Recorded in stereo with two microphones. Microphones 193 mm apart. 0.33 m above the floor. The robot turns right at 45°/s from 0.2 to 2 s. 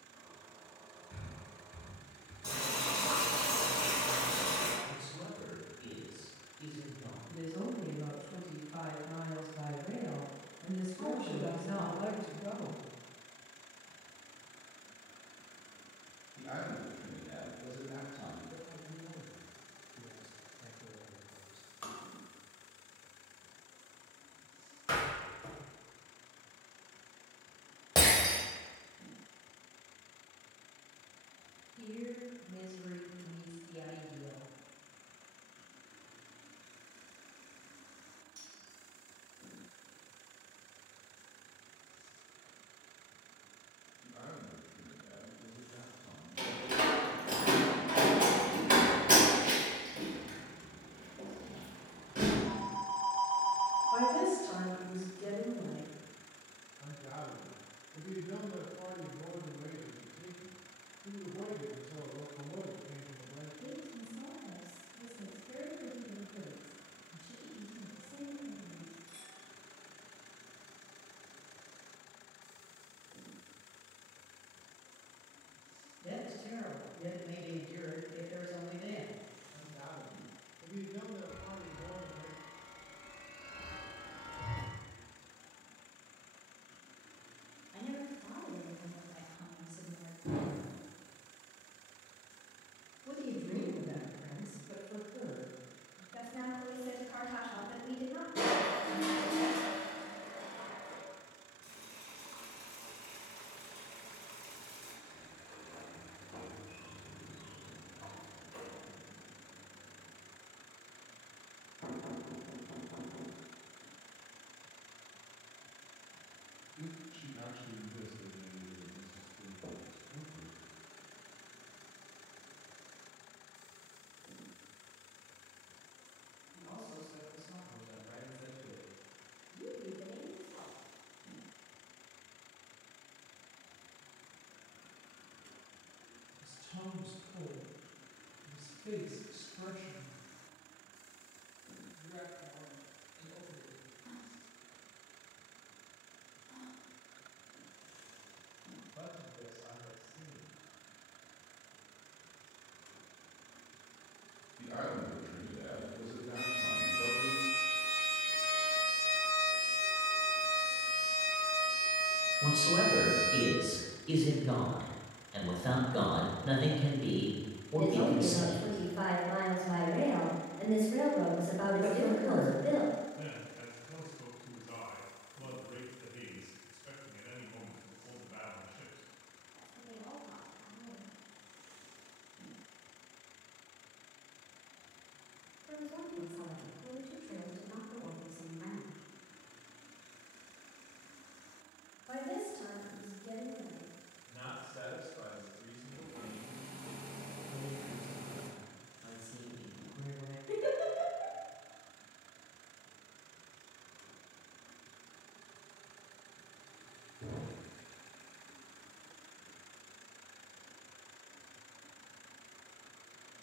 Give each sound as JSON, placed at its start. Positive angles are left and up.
{"t": 1.1, "sound": "breathing", "side_deg": 75, "distance_m": 1.8}
{"t": 2.4, "sound": "boiling", "side_deg": 20, "distance_m": 1.8}
{"t": 4.8, "sound": "a man speaking", "side_deg": 25, "distance_m": 1.2}
{"t": 7.3, "sound": "a woman speaking", "side_deg": -25, "distance_m": 1.4}
{"t": 11.0, "sound": "a woman speaking", "side_deg": 15, "distance_m": 0.9}
{"t": 16.4, "sound": "a man speaking", "side_deg": -15, "distance_m": 1.3}
{"t": 18.5, "sound": "a man speaking", "side_deg": -25, "distance_m": 1.5}
{"t": 21.8, "sound": "tapping", "side_deg": 10, "distance_m": 0.7}
{"t": 24.9, "sound": "a door slam", "side_deg": 20, "distance_m": 1.0}
{"t": 27.9, "sound": "breaking glass", "side_deg": 20, "distance_m": 1.5}
{"t": 31.8, "sound": "a woman speaking", "side_deg": -20, "distance_m": 1.6}
{"t": 38.4, "sound": "cutlery clinking", "side_deg": -20, "distance_m": 0.7}
{"t": 44.0, "sound": "a man speaking", "side_deg": 0, "distance_m": 1.9}
{"t": 46.4, "sound": "a door slam", "side_deg": -45, "distance_m": 0.8}
{"t": 52.5, "sound": "a phone ringing", "side_deg": -10, "distance_m": 0.5}
{"t": 53.9, "sound": "a woman speaking", "side_deg": 10, "distance_m": 1.1}
{"t": 56.8, "sound": "a man speaking", "side_deg": 25, "distance_m": 1.7}
{"t": 63.6, "sound": "a woman speaking", "side_deg": -35, "distance_m": 1.4}
{"t": 69.1, "sound": "a clink", "side_deg": 45, "distance_m": 1.9}
{"t": 76.0, "sound": "a man speaking", "side_deg": 40, "distance_m": 1.7}
{"t": 79.5, "sound": "a man speaking", "side_deg": -20, "distance_m": 1.0}
{"t": 81.3, "sound": "a chime", "side_deg": 55, "distance_m": 1.6}
{"t": 87.7, "sound": "a woman speaking", "side_deg": 5, "distance_m": 1.4}
{"t": 90.2, "sound": "a thud", "side_deg": -85, "distance_m": 0.8}
{"t": 93.0, "sound": "a woman speaking", "side_deg": -15, "distance_m": 1.0}
{"t": 94.7, "sound": "a woman speaking", "side_deg": -30, "distance_m": 1.1}
{"t": 96.1, "sound": "a woman speaking", "side_deg": 40, "distance_m": 1.8}
{"t": 98.3, "sound": "crushing", "side_deg": 65, "distance_m": 1.7}
{"t": 101.6, "sound": "boiling", "side_deg": -55, "distance_m": 0.7}
{"t": 105.0, "sound": "a sliding door", "side_deg": 60, "distance_m": 1.8}
{"t": 111.8, "sound": "knocking", "side_deg": 60, "distance_m": 1.3}
{"t": 116.8, "sound": "a man speaking", "side_deg": -40, "distance_m": 1.4}
{"t": 119.6, "sound": "knocking", "side_deg": -5, "distance_m": 1.0}
{"t": 126.5, "sound": "a man speaking", "side_deg": 50, "distance_m": 1.9}
{"t": 129.5, "sound": "a woman speaking", "side_deg": 50, "distance_m": 1.5}
{"t": 136.4, "sound": "a woman speaking", "side_deg": -60, "distance_m": 1.5}
{"t": 141.9, "sound": "a man speaking", "side_deg": 35, "distance_m": 1.8}
{"t": 144.0, "sound": "a gasp", "side_deg": 25, "distance_m": 1.1}
{"t": 148.9, "sound": "a woman speaking", "side_deg": -20, "distance_m": 1.5}
{"t": 154.6, "sound": "a man speaking", "side_deg": 55, "distance_m": 2.0}
{"t": 156.3, "sound": "a violin", "side_deg": 45, "distance_m": 1.0}
{"t": 162.4, "sound": "a man speaking", "side_deg": -5, "distance_m": 0.9}
{"t": 167.7, "sound": "a woman speaking", "side_deg": 10, "distance_m": 1.2}
{"t": 171.8, "sound": "a woman speaking", "side_deg": -10, "distance_m": 1.3}
{"t": 173.2, "sound": "a man speaking", "side_deg": 35, "distance_m": 1.8}
{"t": 179.5, "sound": "a woman speaking", "side_deg": 25, "distance_m": 1.8}
{"t": 185.7, "sound": "a woman speaking", "side_deg": -5, "distance_m": 1.0}
{"t": 192.1, "sound": "a woman speaking", "side_deg": 25, "distance_m": 1.7}
{"t": 194.3, "sound": "a man speaking", "side_deg": 20, "distance_m": 1.0}
{"t": 195.9, "sound": "a hair dryer", "side_deg": -45, "distance_m": 0.5}
{"t": 197.5, "sound": "a man speaking", "side_deg": 40, "distance_m": 1.6}
{"t": 200.5, "sound": "a giggle", "side_deg": 40, "distance_m": 1.3}
{"t": 207.2, "sound": "a thud", "side_deg": -75, "distance_m": 1.1}